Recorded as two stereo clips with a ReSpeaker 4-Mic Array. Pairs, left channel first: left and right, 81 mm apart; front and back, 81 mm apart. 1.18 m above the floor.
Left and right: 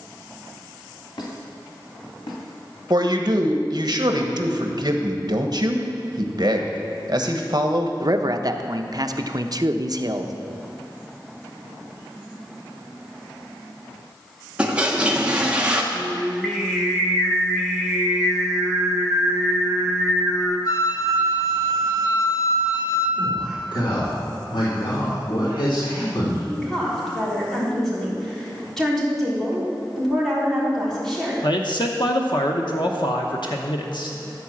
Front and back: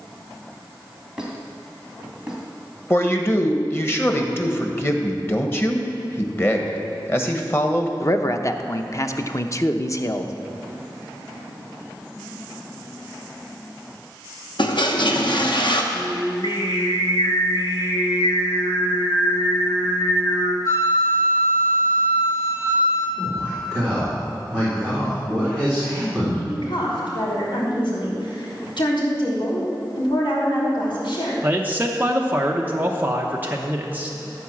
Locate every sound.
1.2 s a squeak: 100° left, 2.5 m
2.9 s a man speaking: 60° right, 1.3 m
8.0 s a man speaking: 50° right, 0.7 m
14.6 s a toilet flushing: 15° right, 1.1 m
15.9 s singing: 5° left, 1.7 m
20.6 s a flute: 50° left, 1.5 m
23.2 s a man speaking: 90° left, 3.5 m
26.5 s a woman speaking: 5° left, 3.5 m
31.4 s a man speaking: 115° left, 0.8 m